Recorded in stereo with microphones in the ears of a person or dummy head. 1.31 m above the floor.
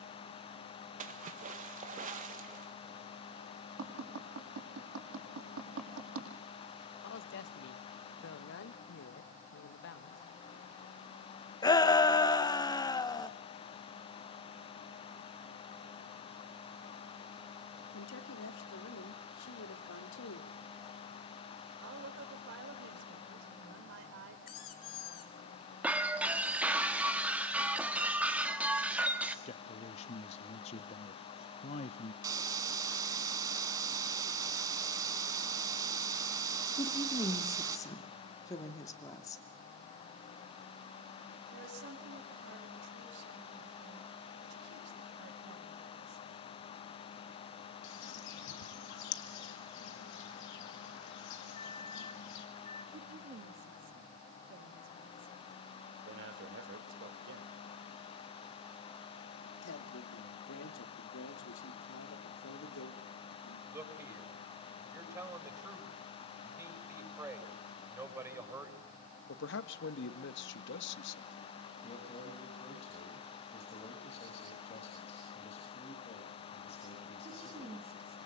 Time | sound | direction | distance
1.0 | a splash | 40° right (ahead or behind) | 1.7 m
3.8 | tapping | 80° right | 7.5 m
7.0 | a man speaking | 70° left (ahead or behind) | 1.2 m
11.6 | a shout | 20° left (ahead or behind) | 1.8 m
17.9 | a woman speaking | 80° left | 3.5 m
21.8 | a woman speaking | 85° right | 5 m
24.5 | a squeak | 55° left (ahead or behind) | 3 m
25.8 | breaking glass | 5° right (ahead or behind) | 1.5 m
29.4 | a man speaking | 35° left (ahead or behind) | 1.0 m
32.2 | a hiss | 20° right (ahead or behind) | 3 m
36.8 | a woman speaking | 15° left (ahead or behind) | 2.5 m
41.5 | a woman speaking | 65° right (ahead or behind) | 7 m
47.8 | a bird | 75° left (ahead or behind) | 2 m
51.5 | a microwave | 40° left (ahead or behind) | 3 m
52.9 | a woman speaking | 50° right (ahead or behind) | 2 m
56.0 | a man speaking | 70° right (ahead or behind) | 4 m
59.6 | a man speaking | 75° left (ahead or behind) | 3.5 m
63.7 | a man speaking | 15° right (ahead or behind) | 6.5 m
69.3 | a man speaking | 65° left (ahead or behind) | 1.6 m
71.8 | a man speaking | 35° left (ahead or behind) | 5.5 m
77.2 | a woman speaking | 35° right (ahead or behind) | 8 m